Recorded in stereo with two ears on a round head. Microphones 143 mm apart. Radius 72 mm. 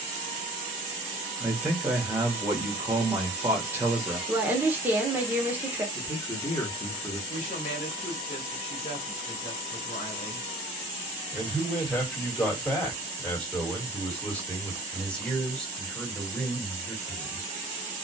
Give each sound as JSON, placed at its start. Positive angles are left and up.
{"t": 1.4, "sound": "a man speaking", "side_deg": -15, "distance_m": 1.0}
{"t": 4.3, "sound": "a woman speaking", "side_deg": -15, "distance_m": 0.8}
{"t": 6.0, "sound": "a man speaking", "side_deg": 25, "distance_m": 0.9}
{"t": 7.3, "sound": "a woman speaking", "side_deg": 45, "distance_m": 1.0}
{"t": 11.3, "sound": "a man speaking", "side_deg": 10, "distance_m": 1.4}
{"t": 14.9, "sound": "a man speaking", "side_deg": 10, "distance_m": 1.6}